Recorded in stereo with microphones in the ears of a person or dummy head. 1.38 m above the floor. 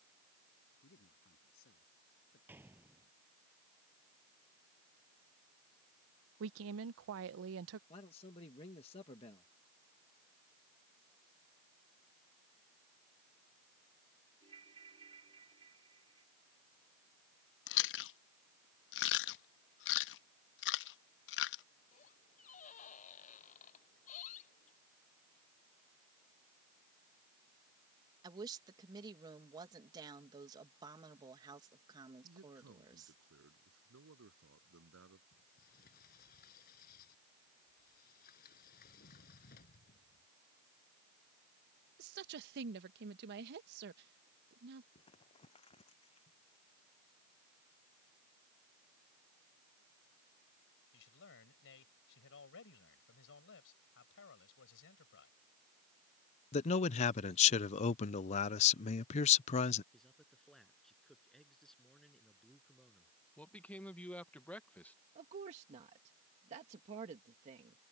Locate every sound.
0.8 s a man speaking: 55° left (ahead or behind); by 2.4 s 60° left (ahead or behind)
2.5 s a gunshot: 10° right (ahead or behind)
6.4 s a woman speaking: 75° right (ahead or behind)
7.9 s a man speaking: 30° left (ahead or behind)
14.4 s a ringtone: 35° right (ahead or behind)
17.7 s chewing: 70° left (ahead or behind)
21.9 s a squeak: 40° left (ahead or behind)
28.2 s a woman speaking: 25° right (ahead or behind)
32.2 s a man speaking: 85° right
35.3 s a sliding door: 50° left (ahead or behind)
42.0 s a woman speaking: 60° right (ahead or behind)
45.0 s crumpling: 30° left (ahead or behind)
50.9 s a man speaking: 75° left (ahead or behind)
56.5 s a man speaking: 35° left (ahead or behind)
59.9 s a man speaking: centre (ahead or behind)
63.4 s a man speaking: 5° left (ahead or behind)
65.2 s a woman speaking: 40° right (ahead or behind)